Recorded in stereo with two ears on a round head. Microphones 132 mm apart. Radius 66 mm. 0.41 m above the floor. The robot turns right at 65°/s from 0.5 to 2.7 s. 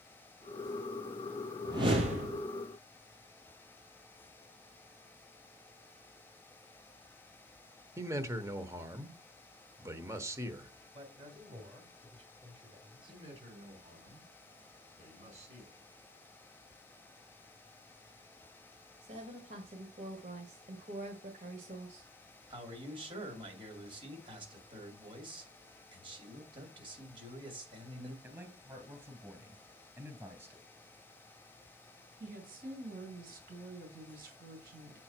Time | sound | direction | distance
1.6 | a whoosh | 160° right | 2.5 m
8.0 | a man speaking | 20° right (ahead or behind) | 1.0 m
10.9 | a man speaking | 35° right (ahead or behind) | 2.5 m
13.1 | a man speaking | 45° right (ahead or behind) | 3.5 m
19.0 | a woman speaking | 50° right (ahead or behind) | 1.6 m
22.5 | a man speaking | 35° right (ahead or behind) | 2.5 m
28.2 | a man speaking | 15° right (ahead or behind) | 2.5 m
32.2 | a woman speaking | 70° right (ahead or behind) | 3.5 m